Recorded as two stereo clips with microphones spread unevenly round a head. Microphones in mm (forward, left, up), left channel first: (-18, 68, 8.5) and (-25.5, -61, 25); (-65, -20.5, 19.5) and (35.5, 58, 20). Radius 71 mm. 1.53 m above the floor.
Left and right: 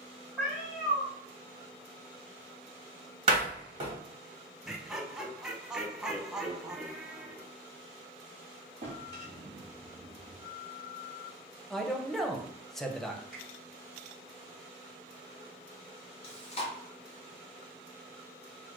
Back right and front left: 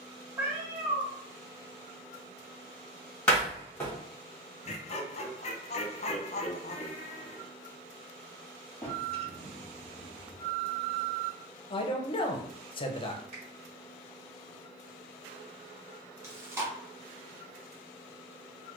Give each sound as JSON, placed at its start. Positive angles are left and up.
{"t": 0.4, "sound": "a cat meowing", "azimuth_deg": -20, "distance_m": 0.9}
{"t": 3.3, "sound": "a door slam", "azimuth_deg": -65, "distance_m": 1.1}
{"t": 4.7, "sound": "laughter", "azimuth_deg": -175, "distance_m": 0.7}
{"t": 8.8, "sound": "a drawer", "azimuth_deg": -60, "distance_m": 1.3}
{"t": 11.7, "sound": "a man speaking", "azimuth_deg": 170, "distance_m": 0.6}
{"t": 13.3, "sound": "a finger snap", "azimuth_deg": -10, "distance_m": 1.9}
{"t": 16.2, "sound": "chewing", "azimuth_deg": 90, "distance_m": 0.8}